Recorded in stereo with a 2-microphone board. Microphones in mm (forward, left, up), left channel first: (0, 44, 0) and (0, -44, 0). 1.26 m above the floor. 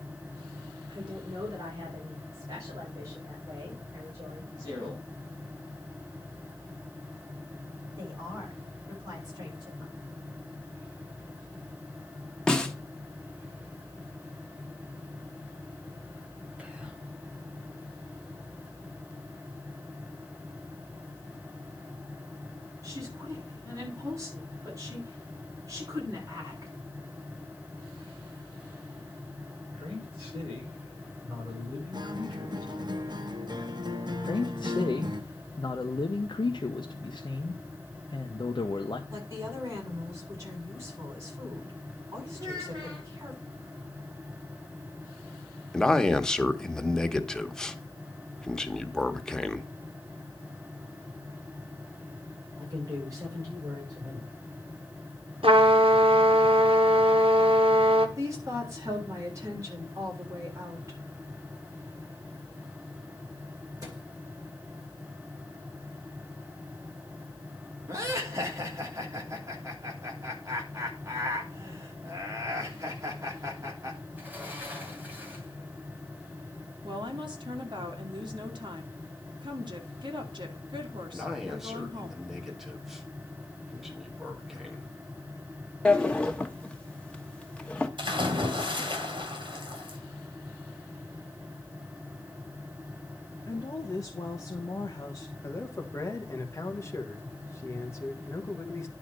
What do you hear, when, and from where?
0.9 s a woman speaking: 45° right (ahead or behind), 4 m; by 4.5 s 25° right (ahead or behind), 5.5 m
4.6 s a man speaking: 35° right (ahead or behind), 8 m
8.0 s a woman speaking: 40° right (ahead or behind), 8.5 m
12.5 s a snare drum: 5° left (ahead or behind), 1.0 m
16.6 s whispering: 15° right (ahead or behind), 2.5 m
22.8 s a woman speaking: 30° right (ahead or behind), 8.5 m
29.7 s a man speaking: 35° right (ahead or behind), 7.5 m
31.9 s a guitar: 50° right (ahead or behind), 0.8 m
34.2 s a man speaking: 55° left (ahead or behind), 1.0 m
39.1 s a woman speaking: 35° right (ahead or behind), 8.5 m
42.4 s a child speaking: 35° right (ahead or behind), 4 m
45.7 s a man speaking: 5° left (ahead or behind), 1.0 m
52.6 s a man speaking: 40° right (ahead or behind), 5.5 m
55.4 s a trumpet: 75° right (ahead or behind), 1.3 m
58.2 s a woman speaking: 35° right (ahead or behind), 4 m
63.8 s a thud: 35° right (ahead or behind), 8.5 m
67.9 s laughter: 30° right (ahead or behind), 3 m
74.1 s a sliding door: 15° right (ahead or behind), 3 m
76.8 s a woman speaking: 55° right (ahead or behind), 2 m
81.1 s a man speaking: 5° right (ahead or behind), 3 m
85.8 s a drawer: 10° left (ahead or behind), 0.9 m
88.0 s a splash: 60° right (ahead or behind), 2.5 m
93.5 s a woman speaking: 35° left (ahead or behind), 1.2 m
95.4 s a man speaking: 30° left (ahead or behind), 1.6 m